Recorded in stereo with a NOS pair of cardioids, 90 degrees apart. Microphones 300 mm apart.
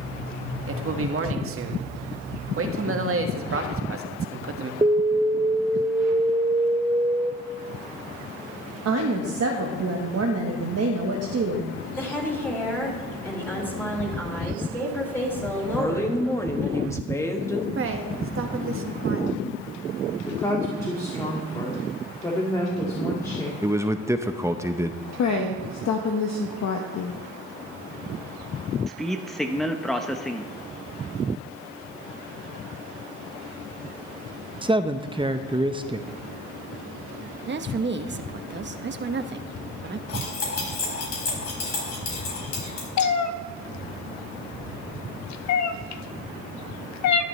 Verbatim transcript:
It will be morning soon. Wait till Menelaus has brought his presents and put them in. I know several who have more money than they know what to do with. The heavy hair and the unsmiling eyes gave her face a low. Early in the morning when he was bathed. Pray, stop and listen quietly. The clouds were too strong for him, but in them was one shape. It was with difficulty that... Pray, stop and listen quietly. Speech signal processing. Seventh characteristic. And as for me, said Porthos, I swear nothing. I...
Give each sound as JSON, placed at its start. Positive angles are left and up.
{"t": 0.7, "sound": "a man speaking", "azimuth_deg": -45, "distance_m": 1.5}
{"t": 4.8, "sound": "an alarm", "azimuth_deg": -15, "distance_m": 0.5}
{"t": 8.8, "sound": "a woman speaking", "azimuth_deg": -60, "distance_m": 1.2}
{"t": 12.0, "sound": "a woman speaking", "azimuth_deg": 10, "distance_m": 4.5}
{"t": 15.8, "sound": "a woman speaking", "azimuth_deg": 10, "distance_m": 1.7}
{"t": 17.8, "sound": "a woman speaking", "azimuth_deg": -45, "distance_m": 1.5}
{"t": 20.3, "sound": "a woman speaking", "azimuth_deg": 10, "distance_m": 2.0}
{"t": 23.6, "sound": "a man speaking", "azimuth_deg": -10, "distance_m": 0.6}
{"t": 25.2, "sound": "a woman speaking", "azimuth_deg": 65, "distance_m": 0.9}
{"t": 28.9, "sound": "a man speaking", "azimuth_deg": 0, "distance_m": 0.7}
{"t": 34.6, "sound": "a man speaking", "azimuth_deg": -15, "distance_m": 0.6}
{"t": 37.5, "sound": "a woman speaking", "azimuth_deg": -35, "distance_m": 0.9}
{"t": 40.1, "sound": "cutlery clinking", "azimuth_deg": 55, "distance_m": 4.0}
{"t": 43.0, "sound": "a cat meowing", "azimuth_deg": 70, "distance_m": 0.5}